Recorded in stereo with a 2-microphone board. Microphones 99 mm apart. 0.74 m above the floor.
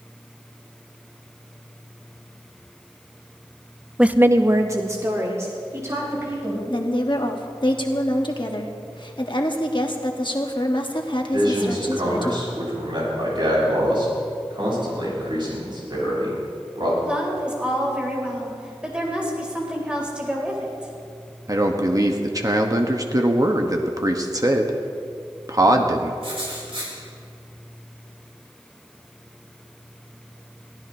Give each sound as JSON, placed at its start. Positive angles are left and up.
{"t": 4.0, "sound": "a woman speaking", "side_deg": -5, "distance_m": 0.5}
{"t": 6.7, "sound": "a woman speaking", "side_deg": 55, "distance_m": 1.4}
{"t": 11.3, "sound": "a man speaking", "side_deg": -55, "distance_m": 6.0}
{"t": 17.0, "sound": "a woman speaking", "side_deg": -10, "distance_m": 3.0}
{"t": 21.5, "sound": "a man speaking", "side_deg": -40, "distance_m": 1.1}
{"t": 26.2, "sound": "writing", "side_deg": -70, "distance_m": 4.0}